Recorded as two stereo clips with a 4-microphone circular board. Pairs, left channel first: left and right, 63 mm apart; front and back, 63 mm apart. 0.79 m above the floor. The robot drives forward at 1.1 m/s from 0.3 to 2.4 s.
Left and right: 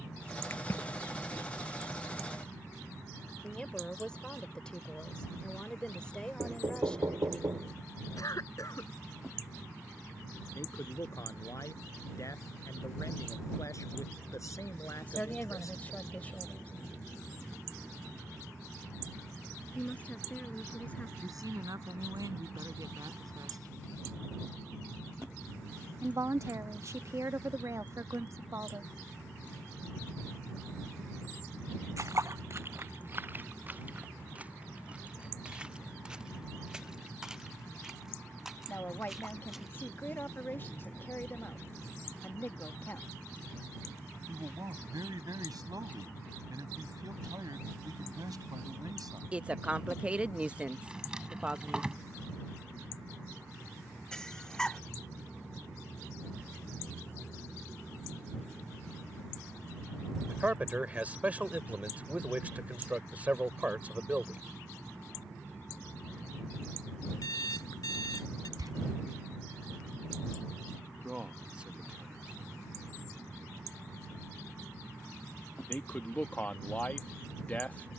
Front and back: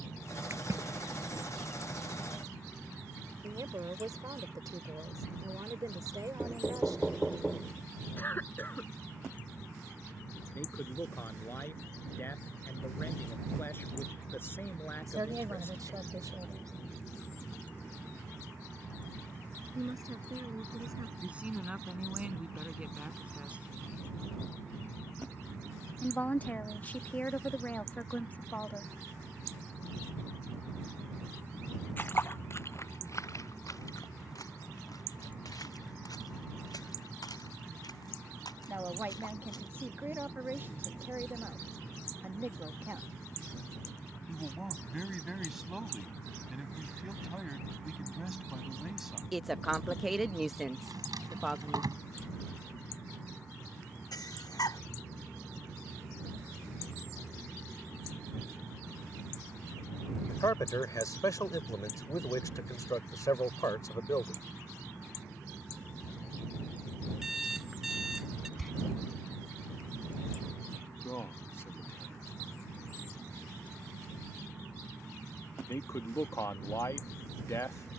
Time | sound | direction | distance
0.5 | a splash | 140° left | ?
3.4 | a woman speaking | 165° left | ?
6.4 | knocking | 95° right | ?
8.2 | a cough | 60° left | ?
10.6 | a man speaking | 55° left | ?
15.0 | a woman speaking | 155° left | ?
19.8 | a woman speaking | 160° left | ?
21.2 | a woman speaking | 110° right | ?
26.0 | a woman speaking | 60° right | ?
32.0 | footsteps | 55° right | ?
38.7 | a woman speaking | 135° left | ?
44.3 | a man speaking | 95° right | ?
49.3 | a woman speaking | 100° right | ?
50.8 | a drawer | 170° right | ?
54.1 | breathing | 10° left | ?
56.4 | a door slam | 165° right | ?
60.3 | a man speaking | 25° right | ?
67.2 | an alarm clock | 95° left | ?
68.6 | a door slam | 90° right | ?
71.0 | a man speaking | 25° right | ?
75.7 | a man speaking | 30° left | ?